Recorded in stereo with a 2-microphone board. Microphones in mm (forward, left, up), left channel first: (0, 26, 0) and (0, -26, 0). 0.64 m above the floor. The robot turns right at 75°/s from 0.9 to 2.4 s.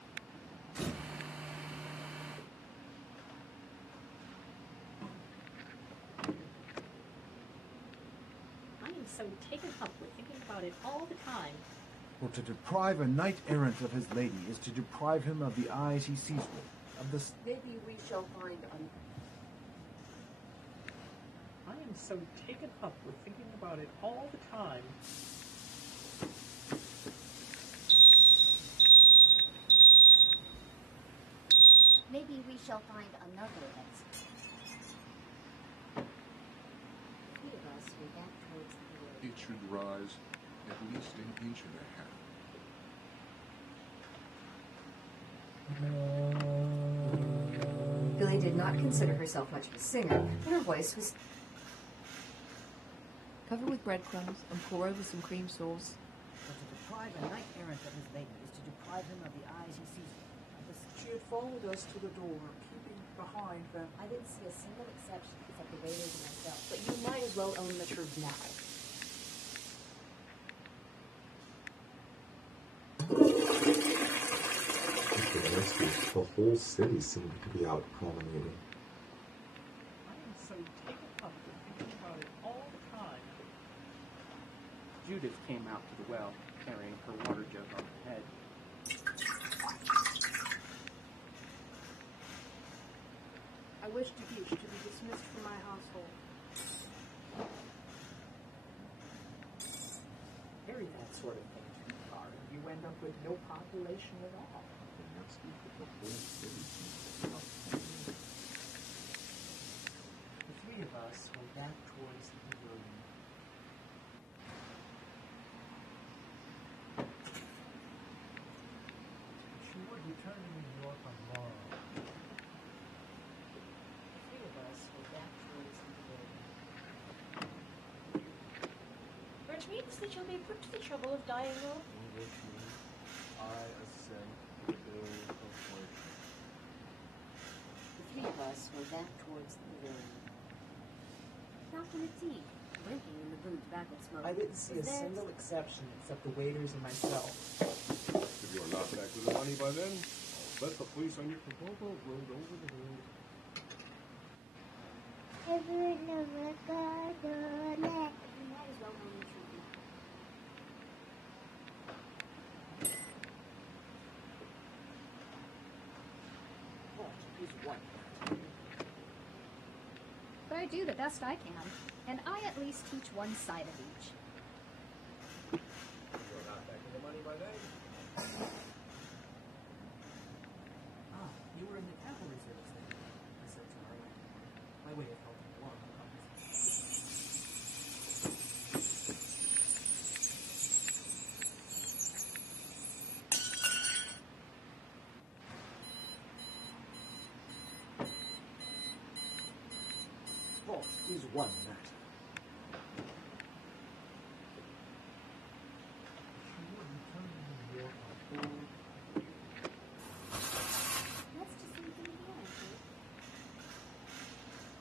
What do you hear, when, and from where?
0.8 s a camera shutter: 10° left (ahead or behind), 0.9 m; by 1.2 s 15° right (ahead or behind), 0.9 m
5.0 s a snare drum: 40° right (ahead or behind), 1.3 m
8.8 s a woman speaking: 35° left (ahead or behind), 1.3 m
12.2 s a man speaking: 25° right (ahead or behind), 0.5 m
17.4 s a woman speaking: 60° left (ahead or behind), 2.5 m
19.0 s footsteps: 65° left (ahead or behind), 1.3 m
21.7 s a woman speaking: 45° right (ahead or behind), 0.9 m
27.9 s an alarm: 45° left (ahead or behind), 2.5 m
32.1 s a woman speaking: 5° left (ahead or behind), 1.0 m
34.1 s dishes clattering: 75° left (ahead or behind), 2.5 m
37.3 s a woman speaking: 50° left (ahead or behind), 3 m
39.2 s a man speaking: 10° right (ahead or behind), 0.7 m
45.7 s singing: 15° right (ahead or behind), 1.2 m
48.2 s a woman speaking: 75° left (ahead or behind), 4 m
50.1 s a piano: 30° right (ahead or behind), 1.2 m
53.5 s a woman speaking: 30° left (ahead or behind), 0.6 m
56.5 s a man speaking: 15° left (ahead or behind), 0.7 m
61.0 s a woman speaking: 65° left (ahead or behind), 1.5 m
64.0 s a woman speaking: 40° right (ahead or behind), 1.2 m
66.7 s a woman speaking: 40° left (ahead or behind), 1.8 m
73.0 s a toilet flushing: 50° left (ahead or behind), 0.8 m
75.2 s a man speaking: 60° left (ahead or behind), 1.7 m
80.1 s a woman speaking: 40° left (ahead or behind), 1.2 m
85.0 s a woman speaking: 40° right (ahead or behind), 0.7 m
88.8 s dripping: 45° left (ahead or behind), 1.7 m
93.8 s a woman speaking: 45° left (ahead or behind), 0.9 m
96.5 s cutlery clinking: 65° left (ahead or behind), 0.5 m
100.7 s a man speaking: 45° left (ahead or behind), 1.5 m
104.8 s a man speaking: 5° left (ahead or behind), 1.1 m
110.5 s a woman speaking: 65° left (ahead or behind), 4 m
117.2 s chewing: 75° left (ahead or behind), 4 m
119.5 s a man speaking: 75° left (ahead or behind), 4.5 m
124.1 s a woman speaking: 50° left (ahead or behind), 2 m
129.5 s a woman speaking: 10° right (ahead or behind), 1.2 m
131.9 s a man speaking: 65° left (ahead or behind), 4 m
138.0 s a woman speaking: 80° left, 4.5 m
141.7 s a woman speaking: 5° left (ahead or behind), 1.2 m
144.2 s a woman speaking: 60° left (ahead or behind), 2.5 m
147.0 s footsteps: 65° left (ahead or behind), 1.8 m; by 149.4 s 55° right (ahead or behind), 1.2 m
148.4 s a man speaking: 35° left (ahead or behind), 1.0 m
151.5 s a man speaking: 15° left (ahead or behind), 0.6 m
153.6 s a dropped coin: 70° left (ahead or behind), 3.5 m
155.5 s singing: 50° right (ahead or behind), 0.5 m
158.2 s a woman speaking: 40° left (ahead or behind), 1.9 m
162.8 s a bell: 50° left (ahead or behind), 3 m
167.0 s a man speaking: 30° right (ahead or behind), 1.1 m
170.5 s a woman speaking: 15° left (ahead or behind), 0.7 m
176.2 s a man speaking: 45° left (ahead or behind), 2.5 m
178.2 s a snare drum: 65° left (ahead or behind), 4 m
181.1 s a man speaking: 65° left (ahead or behind), 1.4 m
186.4 s a drill: 65° left (ahead or behind), 3.5 m
193.3 s dishes clattering: 50° left (ahead or behind), 0.7 m
195.8 s an alarm clock: 90° left, 1.6 m
200.7 s a man speaking: 65° left (ahead or behind), 1.4 m
206.3 s a man speaking: 65° left (ahead or behind), 3.5 m
208.3 s a piano: 30° right (ahead or behind), 0.6 m
210.0 s crumpling: 30° left (ahead or behind), 1.2 m
211.3 s a woman speaking: 20° right (ahead or behind), 1.1 m